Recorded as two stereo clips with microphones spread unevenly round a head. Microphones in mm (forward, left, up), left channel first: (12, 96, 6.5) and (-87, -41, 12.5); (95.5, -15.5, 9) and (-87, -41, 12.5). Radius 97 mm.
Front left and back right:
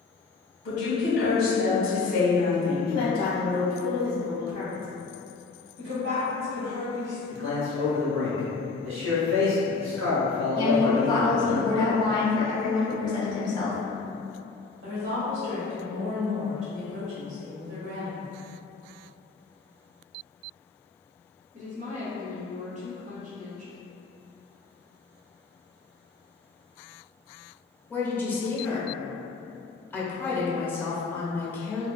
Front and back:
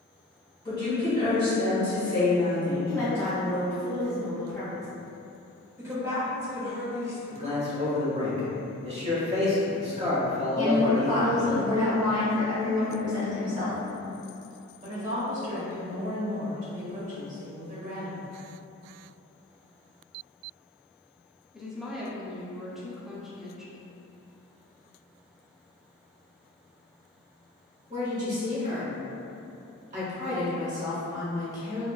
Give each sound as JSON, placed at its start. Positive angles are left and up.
{"t": 0.7, "sound": "a woman speaking", "azimuth_deg": 75, "distance_m": 1.5}
{"t": 2.9, "sound": "a woman speaking", "azimuth_deg": 85, "distance_m": 1.9}
{"t": 5.8, "sound": "a woman speaking", "azimuth_deg": -95, "distance_m": 1.4}
{"t": 7.3, "sound": "a man speaking", "azimuth_deg": -115, "distance_m": 1.0}
{"t": 10.6, "sound": "a woman speaking", "azimuth_deg": 120, "distance_m": 1.4}
{"t": 14.8, "sound": "a woman speaking", "azimuth_deg": -125, "distance_m": 1.2}
{"t": 21.5, "sound": "a woman speaking", "azimuth_deg": -85, "distance_m": 0.5}
{"t": 27.9, "sound": "a woman speaking", "azimuth_deg": 130, "distance_m": 1.0}